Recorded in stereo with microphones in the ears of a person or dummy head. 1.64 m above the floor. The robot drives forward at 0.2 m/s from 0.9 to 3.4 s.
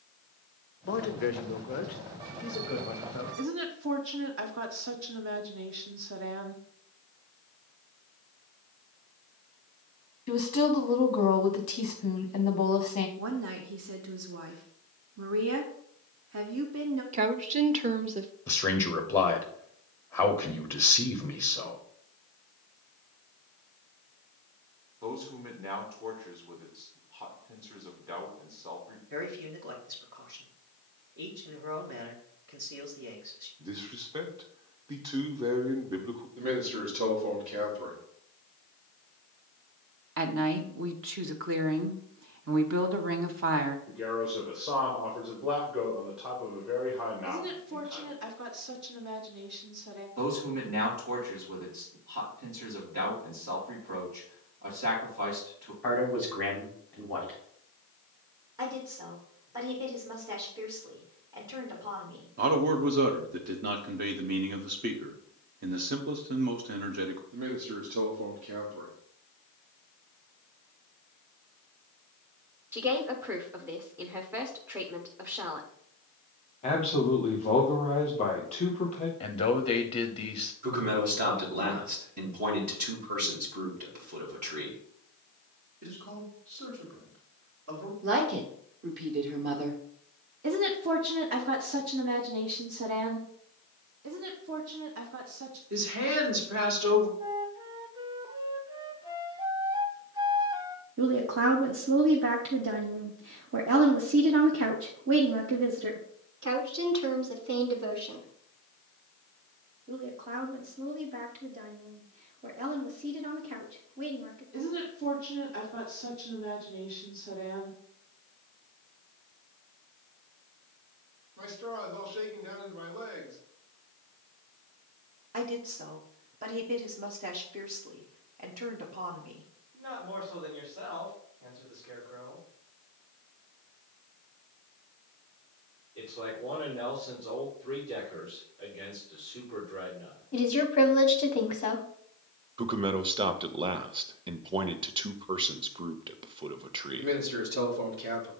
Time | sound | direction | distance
0.8 | a man speaking | 55° left (ahead or behind) | 0.5 m
3.4 | a woman speaking | 50° right (ahead or behind) | 0.8 m
10.3 | a woman speaking | 35° left (ahead or behind) | 1.0 m
13.2 | a woman speaking | 60° right (ahead or behind) | 0.7 m
17.1 | a woman speaking | 45° right (ahead or behind) | 0.6 m
18.5 | a man speaking | 15° left (ahead or behind) | 0.9 m
25.0 | a man speaking | 10° right (ahead or behind) | 1.3 m
29.1 | a man speaking | 50° right (ahead or behind) | 1.8 m
33.6 | a man speaking | 20° right (ahead or behind) | 1.0 m
36.4 | a man speaking | 30° right (ahead or behind) | 2 m
40.2 | a woman speaking | 60° right (ahead or behind) | 0.9 m
43.9 | a man speaking | centre (ahead or behind) | 1.4 m
47.2 | a woman speaking | 80° right | 1.7 m
50.2 | a man speaking | 40° right (ahead or behind) | 2.5 m
55.8 | a man speaking | 10° left (ahead or behind) | 4 m
58.6 | a woman speaking | 10° right (ahead or behind) | 2.5 m
62.4 | a man speaking | 40° right (ahead or behind) | 0.7 m
67.3 | a man speaking | 75° right (ahead or behind) | 0.9 m
72.7 | a woman speaking | 10° right (ahead or behind) | 0.9 m
76.6 | a man speaking | 35° left (ahead or behind) | 2 m
79.2 | a man speaking | 30° left (ahead or behind) | 0.8 m
80.6 | a man speaking | 40° right (ahead or behind) | 1.9 m
85.8 | a man speaking | 70° right (ahead or behind) | 2.5 m
88.0 | a woman speaking | 65° right (ahead or behind) | 1.1 m
90.4 | a woman speaking | 45° right (ahead or behind) | 0.7 m
94.0 | a woman speaking | 70° right (ahead or behind) | 0.9 m
95.7 | a woman speaking | 85° right | 1.7 m
97.2 | a flute | 15° right (ahead or behind) | 0.5 m
101.0 | a woman speaking | 60° right (ahead or behind) | 0.7 m
106.4 | a woman speaking | 75° right (ahead or behind) | 1.6 m
109.9 | a woman speaking | 35° right (ahead or behind) | 1.3 m
114.5 | a woman speaking | 40° right (ahead or behind) | 2.5 m
121.4 | a man speaking | 25° right (ahead or behind) | 3 m
125.3 | a woman speaking | 35° right (ahead or behind) | 1.2 m
129.7 | a man speaking | 15° right (ahead or behind) | 2.5 m
135.9 | a man speaking | 15° right (ahead or behind) | 3.5 m
140.3 | a woman speaking | 35° left (ahead or behind) | 0.8 m
142.6 | a man speaking | 30° right (ahead or behind) | 0.6 m
147.0 | a man speaking | 50° right (ahead or behind) | 1.6 m